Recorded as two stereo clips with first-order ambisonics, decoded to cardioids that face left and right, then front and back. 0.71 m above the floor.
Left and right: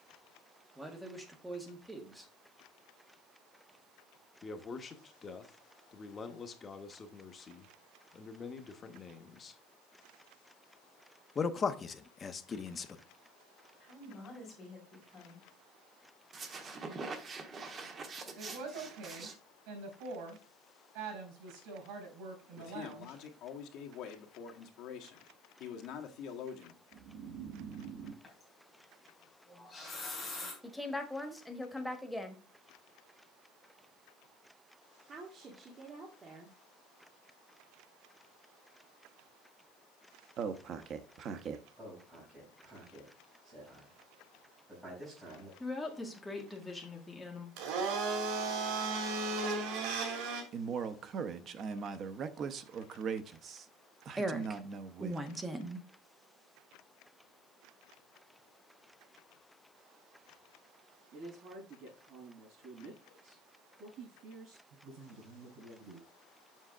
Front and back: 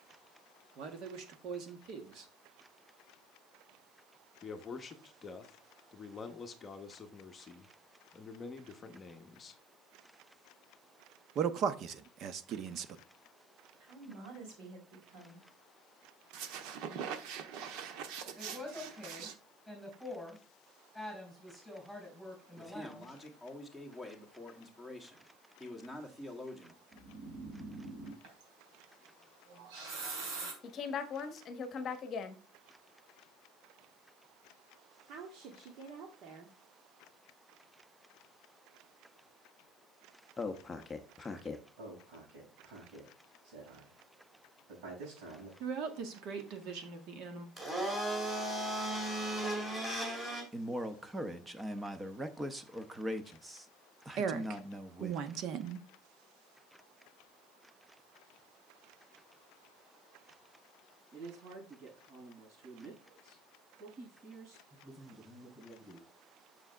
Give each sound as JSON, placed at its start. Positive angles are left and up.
{"t": 0.8, "sound": "a man speaking", "azimuth_deg": -170, "distance_m": 1.5}
{"t": 4.4, "sound": "a man speaking", "azimuth_deg": 40, "distance_m": 0.9}
{"t": 11.3, "sound": "a man speaking", "azimuth_deg": 150, "distance_m": 0.6}
{"t": 13.8, "sound": "a woman speaking", "azimuth_deg": 155, "distance_m": 4.0}
{"t": 16.3, "sound": "a squeak", "azimuth_deg": -155, "distance_m": 1.0}
{"t": 18.4, "sound": "a woman speaking", "azimuth_deg": -95, "distance_m": 4.0}
{"t": 22.6, "sound": "a man speaking", "azimuth_deg": 95, "distance_m": 1.5}
{"t": 26.9, "sound": "snoring", "azimuth_deg": -125, "distance_m": 2.0}
{"t": 28.2, "sound": "a running tap", "azimuth_deg": 170, "distance_m": 3.5}
{"t": 30.6, "sound": "a woman speaking", "azimuth_deg": 5, "distance_m": 1.0}
{"t": 35.1, "sound": "a woman speaking", "azimuth_deg": -150, "distance_m": 1.4}
{"t": 40.4, "sound": "a man speaking", "azimuth_deg": -70, "distance_m": 0.6}
{"t": 41.8, "sound": "a man speaking", "azimuth_deg": -170, "distance_m": 5.0}
{"t": 45.6, "sound": "a woman speaking", "azimuth_deg": 170, "distance_m": 1.6}
{"t": 47.6, "sound": "a blender", "azimuth_deg": -105, "distance_m": 2.5}
{"t": 50.5, "sound": "a man speaking", "azimuth_deg": -105, "distance_m": 0.6}
{"t": 54.2, "sound": "a woman speaking", "azimuth_deg": -165, "distance_m": 0.8}
{"t": 61.1, "sound": "a woman speaking", "azimuth_deg": -135, "distance_m": 5.5}
{"t": 64.7, "sound": "a man speaking", "azimuth_deg": -95, "distance_m": 4.0}